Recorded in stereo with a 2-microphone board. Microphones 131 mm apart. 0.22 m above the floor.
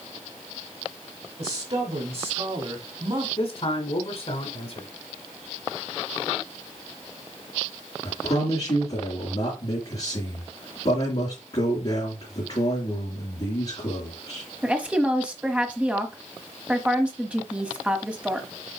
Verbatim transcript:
The stubborn scholar must this time Wolverstone answered. I promise you that I will not make a scene, but I must go down to the drawing room in these clothes. For Eskimos, perhaps the Auk performs the duties of the store.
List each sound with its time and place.
1.4 s a man speaking: 50° right (ahead or behind), 2.5 m; by 3.3 s 40° right (ahead or behind), 2 m
3.4 s a man speaking: 50° left (ahead or behind), 1.7 m
8.0 s a man speaking: 45° left (ahead or behind), 3 m
14.6 s a woman speaking: 10° right (ahead or behind), 1.3 m